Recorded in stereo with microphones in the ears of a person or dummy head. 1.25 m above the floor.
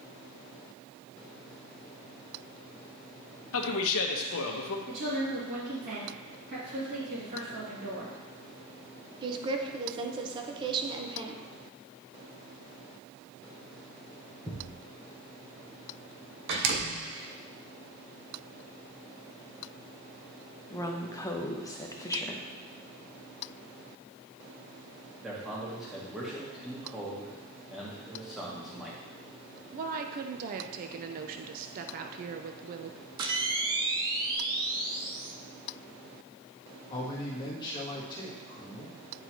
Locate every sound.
3.5 s a man speaking: 70° left (ahead or behind), 1.0 m
4.9 s a woman speaking: 65° right (ahead or behind), 3 m
9.2 s a woman speaking: 30° right (ahead or behind), 0.8 m
14.5 s a thud: 15° right (ahead or behind), 1.4 m
16.5 s a door slam: 60° right (ahead or behind), 1.0 m
20.7 s a woman speaking: 15° left (ahead or behind), 0.8 m
25.2 s a man speaking: 5° right (ahead or behind), 1.7 m
29.7 s a woman speaking: 50° right (ahead or behind), 0.5 m
33.2 s a camera shutter: 25° right (ahead or behind), 0.5 m
36.9 s a man speaking: 20° left (ahead or behind), 1.5 m